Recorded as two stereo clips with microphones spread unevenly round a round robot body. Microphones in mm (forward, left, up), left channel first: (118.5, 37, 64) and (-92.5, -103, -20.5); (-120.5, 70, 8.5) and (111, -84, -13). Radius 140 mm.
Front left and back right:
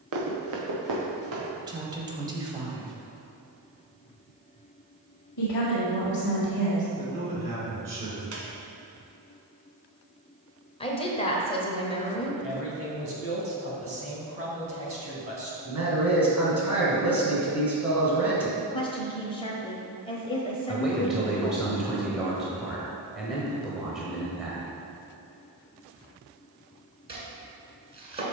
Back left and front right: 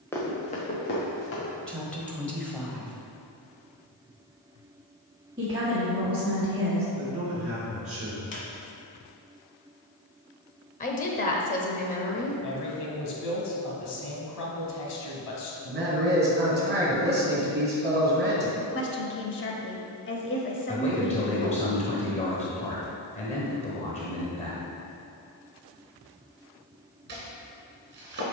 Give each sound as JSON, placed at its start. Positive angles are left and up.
{"t": 0.1, "sound": "running footsteps", "azimuth_deg": -135, "distance_m": 1.9}
{"t": 1.7, "sound": "a woman speaking", "azimuth_deg": -125, "distance_m": 1.4}
{"t": 5.4, "sound": "a woman speaking", "azimuth_deg": 30, "distance_m": 1.9}
{"t": 7.0, "sound": "a man speaking", "azimuth_deg": -100, "distance_m": 2.5}
{"t": 8.3, "sound": "a squeak", "azimuth_deg": -160, "distance_m": 1.5}
{"t": 10.8, "sound": "a woman speaking", "azimuth_deg": 120, "distance_m": 0.9}
{"t": 12.4, "sound": "a man speaking", "azimuth_deg": 165, "distance_m": 1.9}
{"t": 15.7, "sound": "a man speaking", "azimuth_deg": -80, "distance_m": 2.5}
{"t": 18.6, "sound": "a woman speaking", "azimuth_deg": 120, "distance_m": 1.1}
{"t": 20.7, "sound": "a man speaking", "azimuth_deg": -175, "distance_m": 1.1}
{"t": 27.1, "sound": "chopping", "azimuth_deg": -85, "distance_m": 2.0}